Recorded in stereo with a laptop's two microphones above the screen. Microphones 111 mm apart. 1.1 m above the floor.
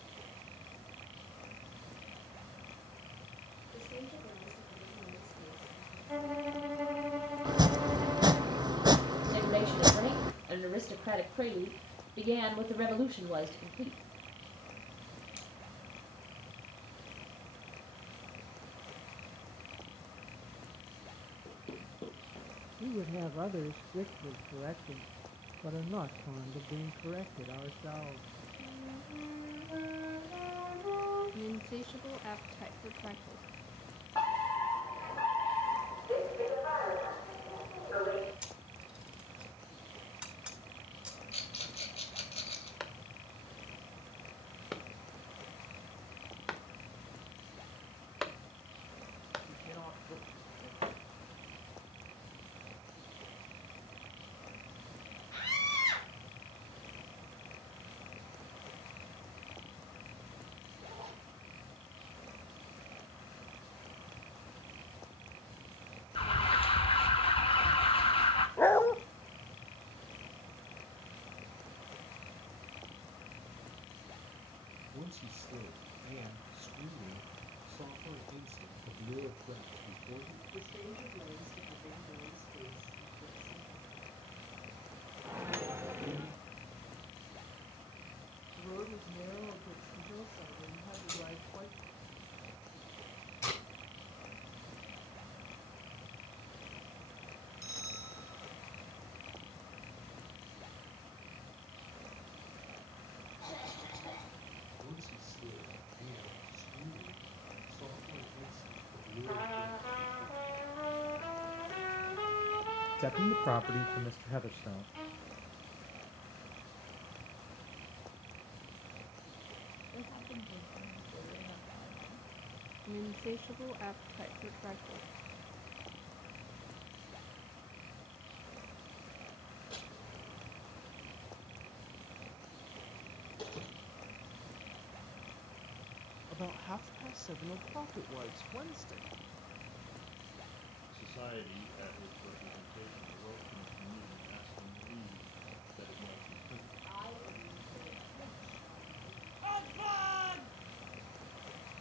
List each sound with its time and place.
3.7 s a woman speaking: 35° left (ahead or behind), 6 m
6.1 s a violin: 15° right (ahead or behind), 1.4 m
7.5 s chopping: 40° right (ahead or behind), 0.5 m
9.3 s a woman speaking: 45° right (ahead or behind), 2 m
15.4 s scissors: 10° right (ahead or behind), 1.5 m
21.4 s running footsteps: 60° left (ahead or behind), 2 m; by 22.5 s 45° left (ahead or behind), 1.8 m
22.8 s a man speaking: 25° right (ahead or behind), 0.6 m
28.6 s a flute: 15° right (ahead or behind), 5 m
31.3 s a woman speaking: 5° left (ahead or behind), 1.3 m
34.1 s a fire alarm: 25° left (ahead or behind), 5 m
38.4 s a camera shutter: 10° right (ahead or behind), 2.5 m
41.3 s a rattle: 60° left (ahead or behind), 1.5 m
42.8 s a clap: centre (ahead or behind), 0.9 m
49.5 s a woman speaking: 30° left (ahead or behind), 1.8 m
50.8 s a door slam: 70° right (ahead or behind), 1.0 m
55.3 s a scream: 30° left (ahead or behind), 5.5 m
60.8 s a zipper: 70° right (ahead or behind), 2.0 m
66.2 s an alarm: 55° left (ahead or behind), 0.8 m
68.6 s a dog barking: 20° left (ahead or behind), 0.8 m
74.9 s a man speaking: 70° right (ahead or behind), 1.2 m
80.5 s a woman speaking: 15° right (ahead or behind), 6 m
85.2 s a microwave: 20° right (ahead or behind), 0.5 m
88.6 s a woman speaking: 20° left (ahead or behind), 1.6 m
90.9 s tape being pulled: 25° left (ahead or behind), 5 m
97.6 s a bell: 25° left (ahead or behind), 1.7 m
103.4 s a cough: 35° left (ahead or behind), 2.5 m
104.8 s a man speaking: 30° right (ahead or behind), 2 m
109.2 s a trumpet: 35° left (ahead or behind), 6 m
113.0 s a man speaking: 20° left (ahead or behind), 0.8 m
114.9 s a violin: 5° right (ahead or behind), 3 m
119.9 s a woman speaking: 55° left (ahead or behind), 1.8 m
122.9 s a woman speaking: 20° right (ahead or behind), 0.6 m
129.7 s a door slam: 45° left (ahead or behind), 6 m
136.3 s a woman speaking: 5° right (ahead or behind), 0.6 m
140.9 s a man speaking: 55° left (ahead or behind), 1.4 m
146.8 s a woman speaking: 10° left (ahead or behind), 5.5 m
149.4 s a shout: 75° right (ahead or behind), 1.4 m